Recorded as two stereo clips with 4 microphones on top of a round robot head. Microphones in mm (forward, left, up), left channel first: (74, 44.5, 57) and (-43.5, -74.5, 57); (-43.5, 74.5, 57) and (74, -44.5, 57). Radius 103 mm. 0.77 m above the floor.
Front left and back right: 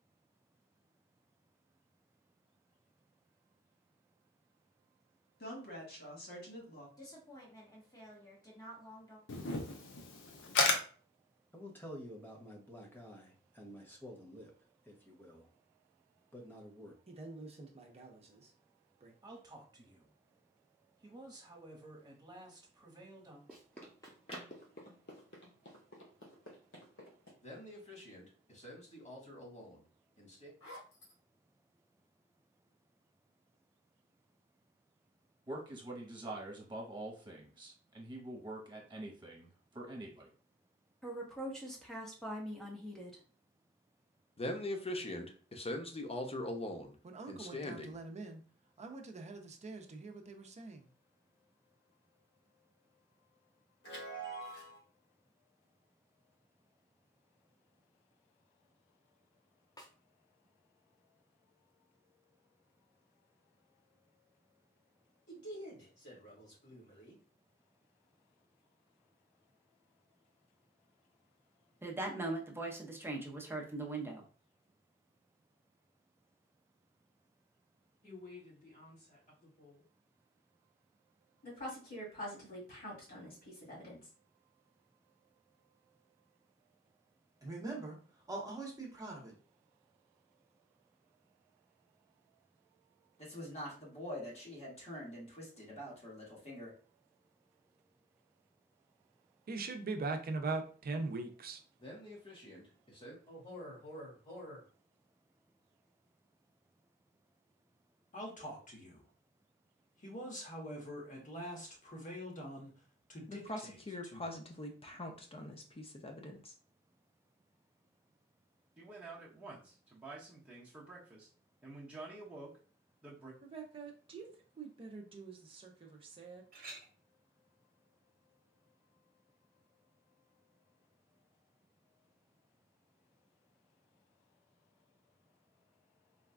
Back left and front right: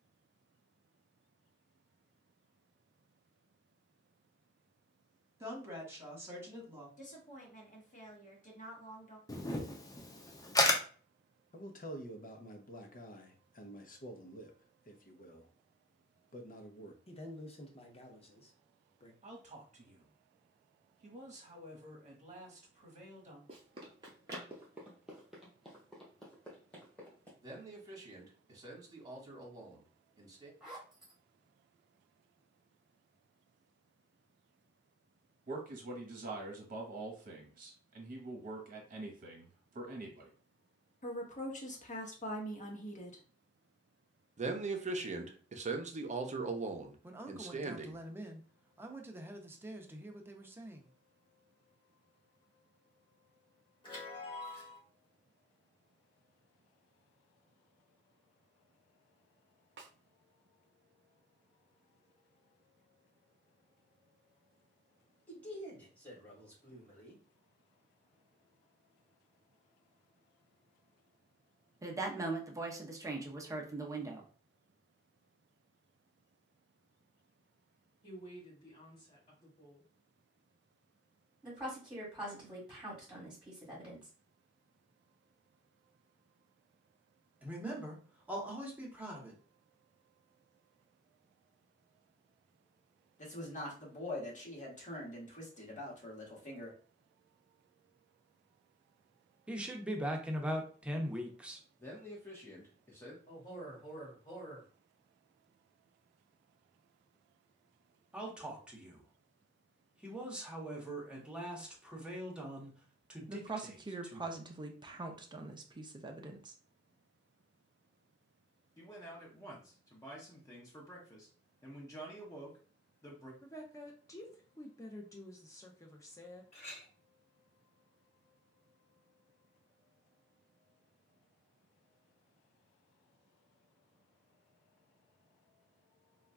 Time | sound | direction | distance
5.4 | a woman speaking | 30° left | 1.4 m
7.0 | a woman speaking | 110° left | 1.2 m
9.3 | a camera shutter | 65° left | 0.5 m
11.5 | a man speaking | 120° left | 0.8 m
17.1 | a man speaking | straight behind | 0.8 m
19.2 | a man speaking | 75° right | 1.2 m
23.5 | running footsteps | 55° right | 0.8 m
27.4 | a man speaking | 15° left | 1.4 m
30.6 | a zipper | 40° left | 1.5 m
35.5 | a man speaking | 75° right | 1.1 m
41.0 | a woman speaking | 130° left | 1.0 m
44.4 | a man speaking | 5° right | 0.6 m
47.0 | a man speaking | 115° right | 0.6 m
53.8 | a chime | 70° left | 1.8 m
59.8 | a snare drum | 25° right | 0.6 m
65.3 | a man speaking | 55° left | 2.5 m
71.8 | a woman speaking | 80° right | 0.7 m
78.0 | a woman speaking | 80° left | 2.5 m
81.4 | a woman speaking | 35° left | 1.7 m
87.4 | a man speaking | 110° right | 1.0 m
93.2 | a man speaking | 95° left | 1.5 m
99.5 | a man speaking | 125° right | 0.6 m
101.8 | a man speaking | 70° left | 1.0 m
103.3 | a man speaking | 90° left | 2.0 m
108.1 | a man speaking | 35° left | 1.2 m
113.3 | a woman speaking | 5° left | 0.6 m
118.8 | a man speaking | 155° left | 1.0 m
123.4 | a woman speaking | 165° right | 0.6 m
126.5 | a clink | 175° right | 1.0 m